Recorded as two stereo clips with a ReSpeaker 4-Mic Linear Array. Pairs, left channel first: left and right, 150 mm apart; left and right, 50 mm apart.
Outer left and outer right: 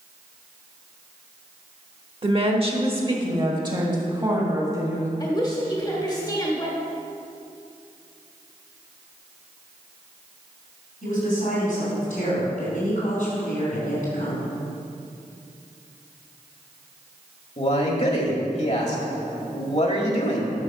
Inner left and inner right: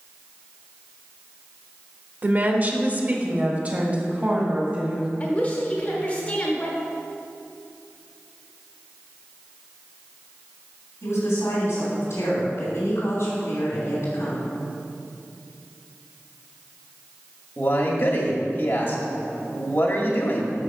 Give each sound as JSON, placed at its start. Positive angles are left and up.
{"t": 2.2, "sound": "a woman speaking", "side_deg": -40, "distance_m": 0.9}
{"t": 5.2, "sound": "a woman speaking", "side_deg": 25, "distance_m": 1.3}
{"t": 11.0, "sound": "a woman speaking", "side_deg": 60, "distance_m": 3.5}
{"t": 17.6, "sound": "a man speaking", "side_deg": 50, "distance_m": 1.7}